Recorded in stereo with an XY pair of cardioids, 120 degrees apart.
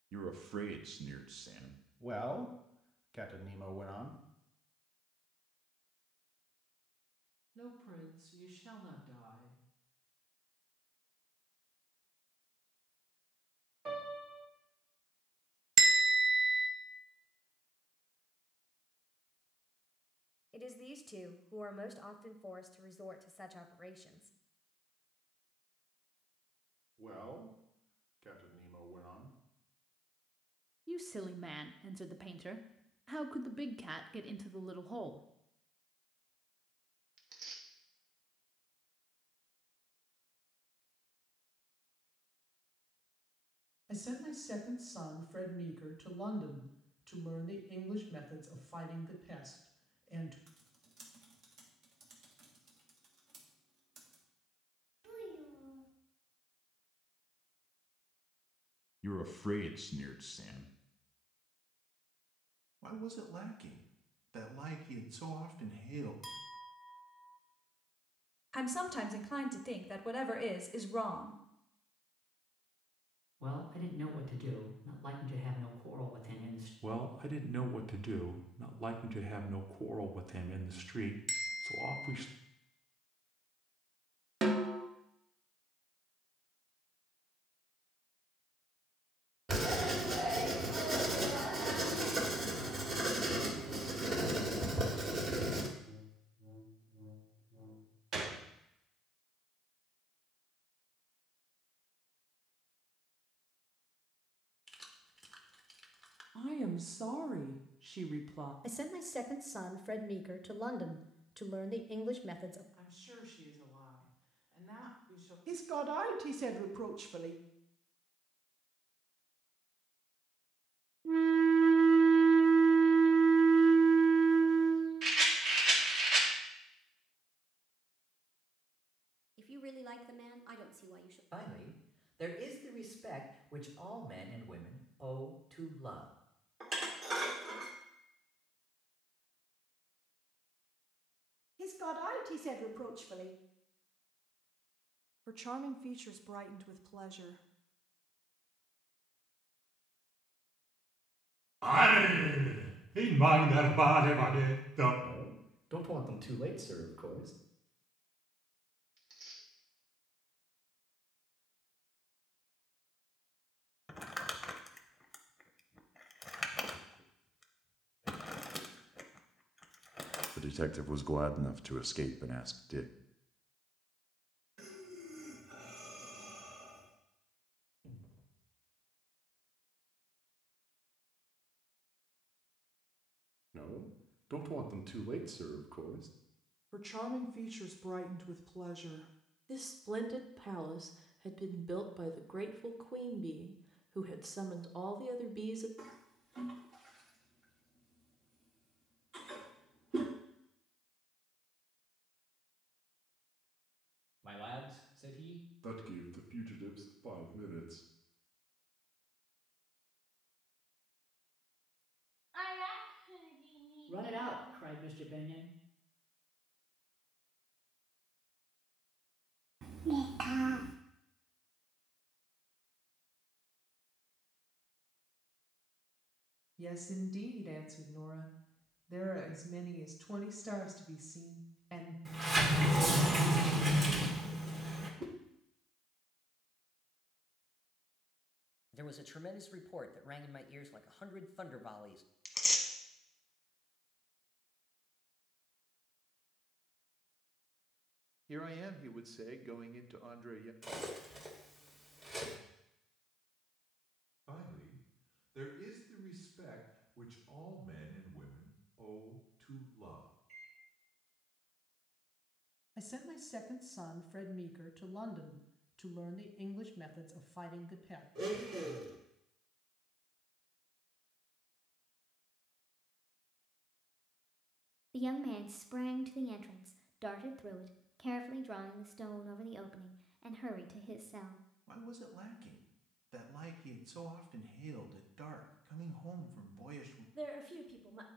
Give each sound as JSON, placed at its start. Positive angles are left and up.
{"t": 0.1, "sound": "a man speaking", "azimuth_deg": -65, "distance_m": 0.9}
{"t": 2.0, "sound": "a man speaking", "azimuth_deg": -10, "distance_m": 1.4}
{"t": 7.5, "sound": "a woman speaking", "azimuth_deg": -65, "distance_m": 2.0}
{"t": 13.8, "sound": "a piano", "azimuth_deg": -65, "distance_m": 3.5}
{"t": 15.8, "sound": "a bell", "azimuth_deg": -55, "distance_m": 0.8}
{"t": 20.5, "sound": "a woman speaking", "azimuth_deg": 5, "distance_m": 0.9}
{"t": 27.0, "sound": "a man speaking", "azimuth_deg": -40, "distance_m": 1.7}
{"t": 30.9, "sound": "a woman speaking", "azimuth_deg": -15, "distance_m": 0.6}
{"t": 37.2, "sound": "tearing paper", "azimuth_deg": -65, "distance_m": 1.0}
{"t": 43.9, "sound": "a woman speaking", "azimuth_deg": -25, "distance_m": 2.5}
{"t": 50.5, "sound": "typing on a keyboard", "azimuth_deg": -60, "distance_m": 1.5}
{"t": 55.0, "sound": "a child speaking", "azimuth_deg": -60, "distance_m": 3.0}
{"t": 59.0, "sound": "a man speaking", "azimuth_deg": 5, "distance_m": 1.0}
{"t": 62.8, "sound": "a man speaking", "azimuth_deg": -65, "distance_m": 1.3}
{"t": 66.2, "sound": "a clink", "azimuth_deg": -15, "distance_m": 2.5}
{"t": 68.5, "sound": "a woman speaking", "azimuth_deg": -5, "distance_m": 1.0}
{"t": 73.4, "sound": "a man speaking", "azimuth_deg": -65, "distance_m": 3.5}
{"t": 76.8, "sound": "a man speaking", "azimuth_deg": -30, "distance_m": 1.2}
{"t": 81.3, "sound": "a bell", "azimuth_deg": -10, "distance_m": 1.5}
{"t": 84.4, "sound": "a snare drum", "azimuth_deg": -45, "distance_m": 1.2}
{"t": 89.5, "sound": "writing", "azimuth_deg": -45, "distance_m": 2.0}
{"t": 95.8, "sound": "a whoosh", "azimuth_deg": -65, "distance_m": 3.0}
{"t": 98.1, "sound": "a gunshot", "azimuth_deg": -55, "distance_m": 1.2}
{"t": 104.7, "sound": "keys jangling", "azimuth_deg": -20, "distance_m": 1.1}
{"t": 106.3, "sound": "a woman speaking", "azimuth_deg": -30, "distance_m": 0.8}
{"t": 108.6, "sound": "a woman speaking", "azimuth_deg": -10, "distance_m": 1.0}
{"t": 112.7, "sound": "a woman speaking", "azimuth_deg": -70, "distance_m": 3.0}
{"t": 115.5, "sound": "a woman speaking", "azimuth_deg": -55, "distance_m": 0.9}
{"t": 121.0, "sound": "a flute", "azimuth_deg": -40, "distance_m": 0.5}
{"t": 125.0, "sound": "a rattle", "azimuth_deg": -50, "distance_m": 1.7}
{"t": 129.4, "sound": "a woman speaking", "azimuth_deg": -55, "distance_m": 1.2}
{"t": 131.3, "sound": "a man speaking", "azimuth_deg": -40, "distance_m": 2.5}
{"t": 136.6, "sound": "dishes clattering", "azimuth_deg": -40, "distance_m": 2.5}
{"t": 141.6, "sound": "a woman speaking", "azimuth_deg": -60, "distance_m": 1.8}
{"t": 145.3, "sound": "a woman speaking", "azimuth_deg": -60, "distance_m": 0.8}
{"t": 151.6, "sound": "singing", "azimuth_deg": -35, "distance_m": 1.3}
{"t": 155.0, "sound": "a man speaking", "azimuth_deg": -35, "distance_m": 2.0}
{"t": 159.0, "sound": "tearing paper", "azimuth_deg": -70, "distance_m": 2.0}
{"t": 163.9, "sound": "crumpling", "azimuth_deg": 5, "distance_m": 0.9}
{"t": 170.4, "sound": "a man speaking", "azimuth_deg": -15, "distance_m": 0.6}
{"t": 174.6, "sound": "breathing", "azimuth_deg": -65, "distance_m": 3.5}
{"t": 177.8, "sound": "a cupboard door", "azimuth_deg": -40, "distance_m": 2.0}
{"t": 183.5, "sound": "a man speaking", "azimuth_deg": -40, "distance_m": 1.3}
{"t": 186.7, "sound": "a woman speaking", "azimuth_deg": -10, "distance_m": 0.8}
{"t": 189.5, "sound": "a woman speaking", "azimuth_deg": -25, "distance_m": 1.1}
{"t": 195.8, "sound": "a toilet flushing", "azimuth_deg": -65, "distance_m": 2.5}
{"t": 204.2, "sound": "a man speaking", "azimuth_deg": -35, "distance_m": 2.0}
{"t": 205.6, "sound": "a man speaking", "azimuth_deg": -65, "distance_m": 1.6}
{"t": 212.3, "sound": "a child speaking", "azimuth_deg": -40, "distance_m": 1.6}
{"t": 213.9, "sound": "a man speaking", "azimuth_deg": -60, "distance_m": 2.5}
{"t": 219.6, "sound": "a child speaking", "azimuth_deg": -50, "distance_m": 0.5}
{"t": 226.6, "sound": "a woman speaking", "azimuth_deg": -20, "distance_m": 1.7}
{"t": 232.1, "sound": "a sliding door", "azimuth_deg": -35, "distance_m": 1.7}
{"t": 235.0, "sound": "a whoosh", "azimuth_deg": -25, "distance_m": 1.5}
{"t": 238.7, "sound": "a man speaking", "azimuth_deg": 20, "distance_m": 0.7}
{"t": 242.2, "sound": "tearing paper", "azimuth_deg": 5, "distance_m": 1.1}
{"t": 248.3, "sound": "a man speaking", "azimuth_deg": -30, "distance_m": 0.8}
{"t": 250.6, "sound": "cutlery clinking", "azimuth_deg": -25, "distance_m": 1.6}
{"t": 254.3, "sound": "a man speaking", "azimuth_deg": -40, "distance_m": 2.0}
{"t": 260.3, "sound": "a microwave", "azimuth_deg": -65, "distance_m": 3.0}
{"t": 262.8, "sound": "a woman speaking", "azimuth_deg": 0, "distance_m": 1.2}
{"t": 268.1, "sound": "a blender", "azimuth_deg": -70, "distance_m": 3.5}
{"t": 274.9, "sound": "a woman speaking", "azimuth_deg": -20, "distance_m": 0.7}
{"t": 281.7, "sound": "a man speaking", "azimuth_deg": -70, "distance_m": 1.2}
{"t": 287.1, "sound": "a woman speaking", "azimuth_deg": -45, "distance_m": 1.7}